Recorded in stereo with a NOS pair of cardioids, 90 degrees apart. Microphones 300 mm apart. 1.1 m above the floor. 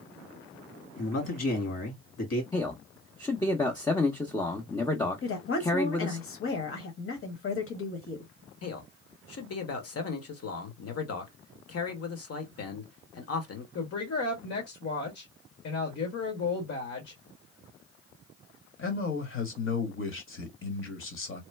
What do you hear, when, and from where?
1.0 s a man speaking: 55° left, 2 m
2.5 s a man speaking: 10° left, 0.8 m
5.2 s a woman speaking: 45° left, 1.5 m
8.6 s a man speaking: 55° left, 1.5 m
13.8 s a woman speaking: 55° left, 1.5 m
18.8 s a man speaking: 45° left, 1.4 m